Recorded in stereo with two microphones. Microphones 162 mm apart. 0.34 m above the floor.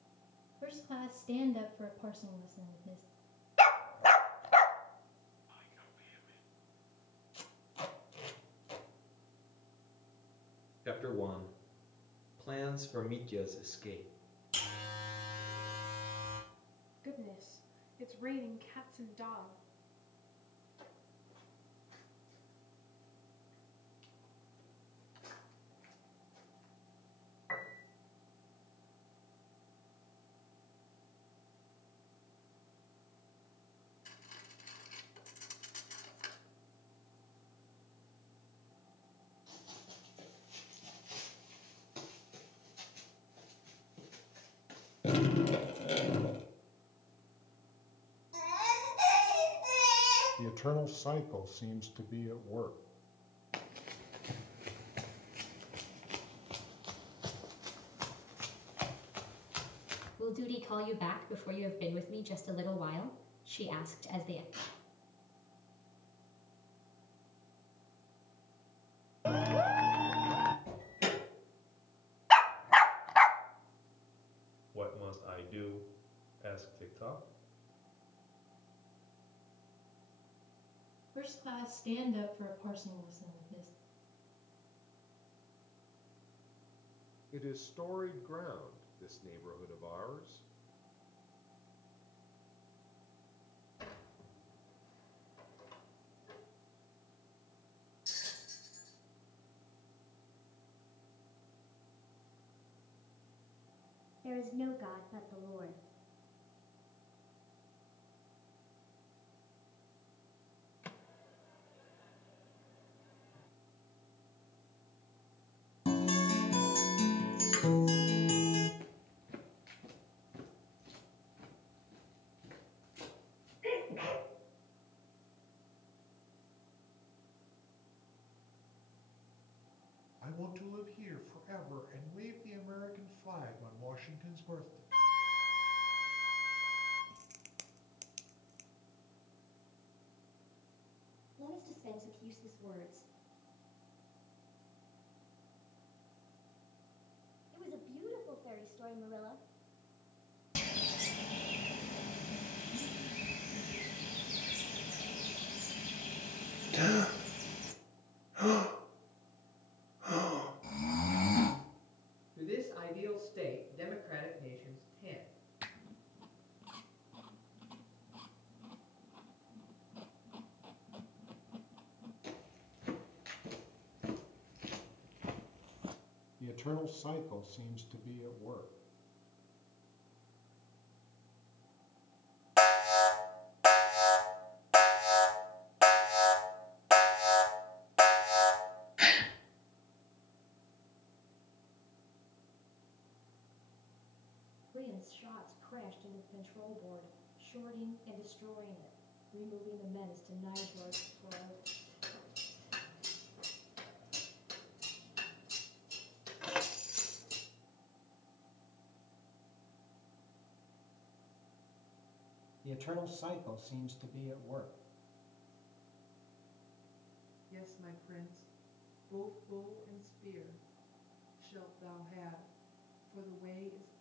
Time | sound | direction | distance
0.6 | a woman speaking | 45° right (ahead or behind) | 1.2 m
3.6 | a dog barking | 45° left (ahead or behind) | 0.7 m
5.5 | whispering | 15° right (ahead or behind) | 2.5 m
7.3 | tape being pulled | 35° left (ahead or behind) | 1.5 m
10.8 | a man speaking | 10° right (ahead or behind) | 5 m
14.5 | a buzzer | 60° right (ahead or behind) | 7 m
17.0 | a woman speaking | 65° right (ahead or behind) | 2 m
20.8 | footsteps | 30° right (ahead or behind) | 6 m
27.5 | a piano | 5° left (ahead or behind) | 3 m
34.0 | cutlery clinking | 60° left (ahead or behind) | 1.7 m
39.5 | running footsteps | 25° right (ahead or behind) | 5 m
45.0 | dripping | 40° left (ahead or behind) | 2.5 m
48.3 | a baby crying | 70° right (ahead or behind) | 7 m
50.4 | a man speaking | 20° left (ahead or behind) | 1.3 m
53.5 | running footsteps | 60° right (ahead or behind) | 1.6 m
60.2 | a woman speaking | 40° left (ahead or behind) | 3.5 m
64.5 | tearing paper | 60° right (ahead or behind) | 4.5 m
69.2 | a clap | 10° right (ahead or behind) | 0.8 m
70.7 | an alarm | 80° right | 8.5 m
72.3 | a dog barking | 5° left (ahead or behind) | 0.7 m
74.7 | a man speaking | 45° right (ahead or behind) | 1.9 m
81.2 | a woman speaking | 50° right (ahead or behind) | 4.5 m
87.3 | a man speaking | 15° left (ahead or behind) | 0.9 m
93.8 | a sliding door | 25° left (ahead or behind) | 1.7 m
98.1 | a bell | 80° right | 8.5 m
104.2 | a woman speaking | 40° right (ahead or behind) | 2.5 m
110.8 | a microwave | 10° left (ahead or behind) | 0.7 m
115.8 | a guitar | 40° left (ahead or behind) | 1.7 m
118.8 | footsteps | 70° right (ahead or behind) | 2.0 m
123.6 | a sneeze | 80° right | 6.5 m
130.2 | a man speaking | 60° right (ahead or behind) | 2 m
134.9 | a flute | 80° right | 4.5 m
137.1 | a crack | 45° right (ahead or behind) | 0.5 m
141.4 | a woman speaking | 75° right (ahead or behind) | 6.5 m
147.5 | a woman speaking | 30° right (ahead or behind) | 2 m
150.6 | a bird | 55° left (ahead or behind) | 1.3 m
156.7 | a gasp | 45° right (ahead or behind) | 3 m
160.6 | snoring | 65° left (ahead or behind) | 2.5 m
162.4 | a man speaking | 40° right (ahead or behind) | 3.5 m
165.6 | a squeak | 10° right (ahead or behind) | 0.9 m
172.2 | footsteps | 75° right (ahead or behind) | 4.5 m
176.4 | a man speaking | 40° left (ahead or behind) | 2.5 m
182.6 | an alarm | centre (ahead or behind) | 7 m
189.0 | a gasp | 5° right (ahead or behind) | 1.5 m
194.7 | a woman speaking | 35° right (ahead or behind) | 3.5 m
200.6 | scissors | 70° right (ahead or behind) | 4.5 m
206.4 | keys jangling | 5° right (ahead or behind) | 0.9 m
212.6 | a man speaking | 40° right (ahead or behind) | 2 m
217.5 | a woman speaking | 75° right (ahead or behind) | 5 m